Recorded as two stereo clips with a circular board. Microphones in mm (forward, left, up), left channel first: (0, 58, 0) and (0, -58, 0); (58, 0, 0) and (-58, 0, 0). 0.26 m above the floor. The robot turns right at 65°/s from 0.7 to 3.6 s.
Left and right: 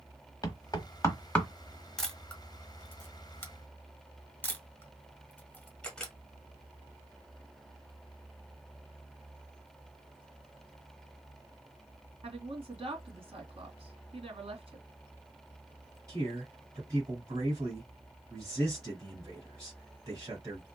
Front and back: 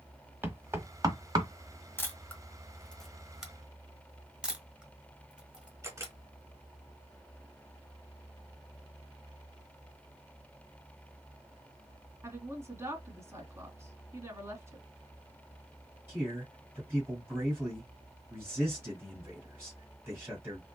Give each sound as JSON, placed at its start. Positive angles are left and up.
{"t": 0.4, "sound": "knocking", "azimuth_deg": 120, "distance_m": 1.3}
{"t": 2.0, "sound": "a camera shutter", "azimuth_deg": 10, "distance_m": 1.2}
{"t": 5.8, "sound": "a camera shutter", "azimuth_deg": 165, "distance_m": 1.6}
{"t": 12.2, "sound": "a woman speaking", "azimuth_deg": -115, "distance_m": 2.0}
{"t": 16.1, "sound": "a man speaking", "azimuth_deg": -125, "distance_m": 1.8}